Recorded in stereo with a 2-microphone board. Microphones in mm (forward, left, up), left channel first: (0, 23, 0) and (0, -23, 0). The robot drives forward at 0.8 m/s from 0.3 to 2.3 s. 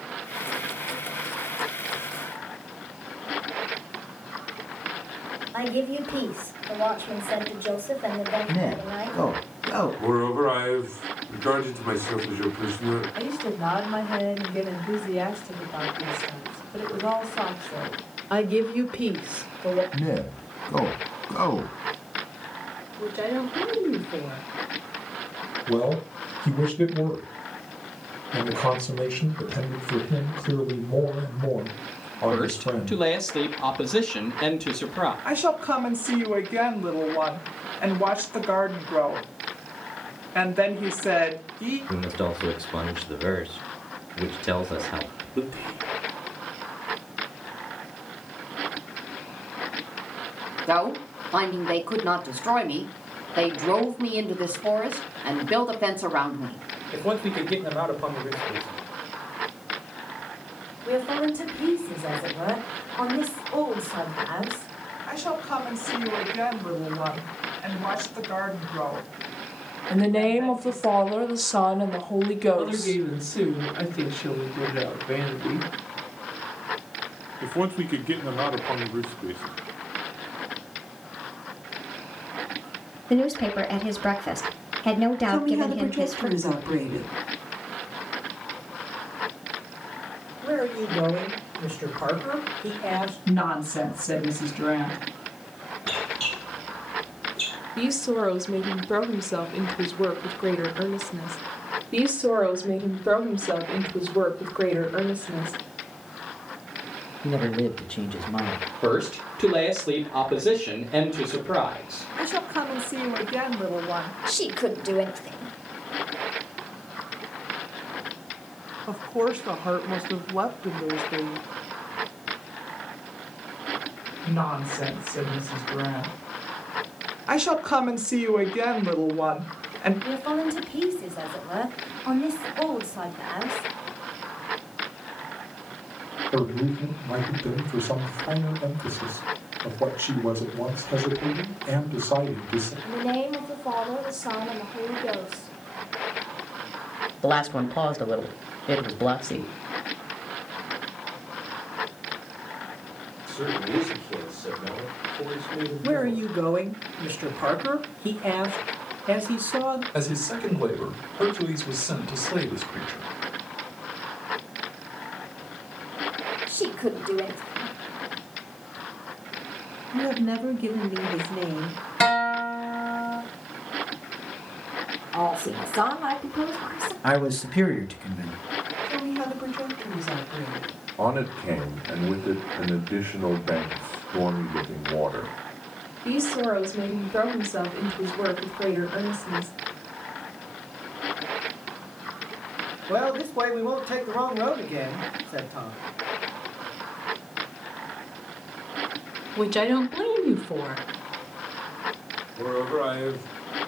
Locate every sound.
5.5 s a woman speaking: 50° right (ahead or behind), 2 m
8.5 s a man speaking: 25° left (ahead or behind), 0.9 m
10.0 s a man speaking: 60° right (ahead or behind), 2 m
13.2 s a woman speaking: 5° right (ahead or behind), 4 m
18.3 s a woman speaking: 25° right (ahead or behind), 0.8 m
19.9 s a man speaking: 40° left (ahead or behind), 0.6 m
23.0 s a woman speaking: 40° right (ahead or behind), 1.6 m
25.7 s a man speaking: 25° left (ahead or behind), 3 m
32.3 s a man speaking: 15° left (ahead or behind), 0.7 m
35.2 s a woman speaking: 40° right (ahead or behind), 1.0 m
41.9 s a man speaking: 20° right (ahead or behind), 0.6 m
45.5 s whispering: 65° right (ahead or behind), 2.0 m
50.7 s a woman speaking: 35° right (ahead or behind), 1.2 m
56.9 s a man speaking: 25° right (ahead or behind), 1.2 m
60.9 s a woman speaking: 30° right (ahead or behind), 2.5 m
65.1 s a woman speaking: 10° left (ahead or behind), 3 m
69.9 s a woman speaking: centre (ahead or behind), 0.7 m
72.6 s a woman speaking: 15° left (ahead or behind), 1.5 m
77.4 s a man speaking: 45° right (ahead or behind), 0.8 m
83.1 s a woman speaking: 5° left (ahead or behind), 0.7 m
85.3 s a woman speaking: 75° right (ahead or behind), 2.0 m
90.4 s a man speaking: 25° right (ahead or behind), 1.9 m
93.3 s a woman speaking: 10° left (ahead or behind), 3.5 m
95.9 s a squeak: 10° left (ahead or behind), 2.5 m
97.8 s a woman speaking: 5° right (ahead or behind), 0.7 m
101.9 s a woman speaking: 25° right (ahead or behind), 1.5 m
107.2 s a man speaking: 20° left (ahead or behind), 0.6 m
108.8 s a man speaking: 15° right (ahead or behind), 1.1 m
112.2 s a woman speaking: 45° right (ahead or behind), 1.0 m
114.3 s a woman speaking: 5° left (ahead or behind), 1.0 m
118.9 s a woman speaking: 25° right (ahead or behind), 0.6 m
124.2 s a woman speaking: 30° right (ahead or behind), 3 m
127.3 s a woman speaking: 15° right (ahead or behind), 0.6 m
130.0 s a woman speaking: 20° right (ahead or behind), 0.9 m
136.3 s a man speaking: 55° right (ahead or behind), 1.7 m
142.8 s a woman speaking: 15° right (ahead or behind), 1.0 m
147.2 s a woman speaking: 25° left (ahead or behind), 0.8 m
153.3 s a man speaking: 15° right (ahead or behind), 2 m
155.8 s a man speaking: 40° right (ahead or behind), 1.0 m
159.9 s a man speaking: 10° right (ahead or behind), 3.5 m
166.5 s a woman speaking: 40° right (ahead or behind), 1.3 m
169.9 s a woman speaking: 45° right (ahead or behind), 1.1 m
172.0 s a guitar: 20° left (ahead or behind), 1.2 m
175.1 s a woman speaking: 40° right (ahead or behind), 0.8 m
177.0 s a man speaking: 15° left (ahead or behind), 1.1 m
178.8 s a woman speaking: centre (ahead or behind), 3.5 m
181.0 s a man speaking: 50° right (ahead or behind), 1.2 m
186.1 s a woman speaking: 65° right (ahead or behind), 1.9 m
192.9 s a man speaking: 45° right (ahead or behind), 1.4 m
199.4 s a woman speaking: 5° right (ahead or behind), 1.0 m
202.3 s a man speaking: centre (ahead or behind), 4 m